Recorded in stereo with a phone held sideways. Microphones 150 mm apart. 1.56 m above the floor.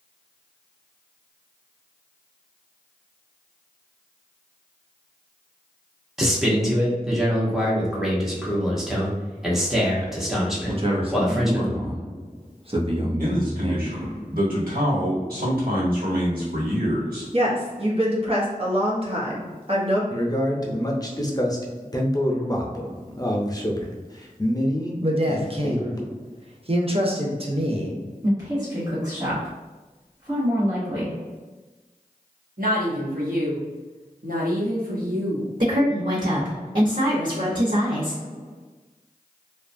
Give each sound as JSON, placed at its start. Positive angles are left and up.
{"t": 6.2, "sound": "a man speaking", "side_deg": 0, "distance_m": 0.9}
{"t": 10.7, "sound": "a man speaking", "side_deg": -40, "distance_m": 0.7}
{"t": 13.2, "sound": "a man speaking", "side_deg": -80, "distance_m": 1.2}
{"t": 17.3, "sound": "a woman speaking", "side_deg": -40, "distance_m": 0.9}
{"t": 20.1, "sound": "a man speaking", "side_deg": 25, "distance_m": 0.5}
{"t": 25.0, "sound": "a man speaking", "side_deg": -40, "distance_m": 0.6}
{"t": 28.2, "sound": "a woman speaking", "side_deg": -25, "distance_m": 1.1}
{"t": 32.6, "sound": "a woman speaking", "side_deg": -75, "distance_m": 0.9}
{"t": 35.6, "sound": "a woman speaking", "side_deg": -65, "distance_m": 0.8}